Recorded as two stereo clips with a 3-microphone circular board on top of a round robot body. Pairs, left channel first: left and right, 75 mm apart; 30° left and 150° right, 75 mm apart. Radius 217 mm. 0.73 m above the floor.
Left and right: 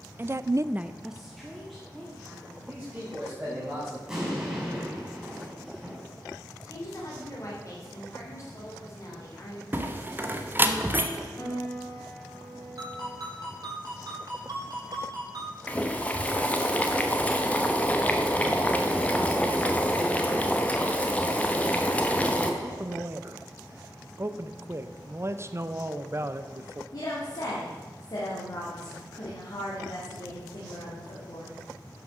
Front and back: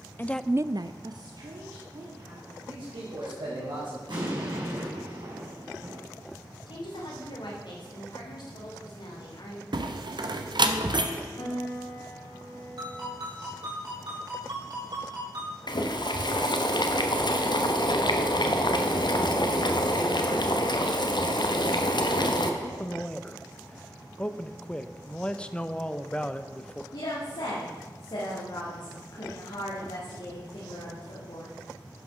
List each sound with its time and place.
0.2 s a woman speaking: 35° right, 0.6 m; by 2.8 s 175° left, 3 m
2.7 s a man speaking: 160° right, 4 m
4.1 s an explosion: 170° right, 5.5 m
6.7 s a woman speaking: 45° left, 3 m
9.7 s a door slam: 155° right, 1.1 m
11.4 s a piano: 40° left, 2.5 m
12.8 s a ringtone: 125° right, 4 m
15.7 s boiling: 20° left, 1.1 m
22.6 s a man speaking: 45° right, 0.8 m
26.9 s a woman speaking: 55° left, 2.5 m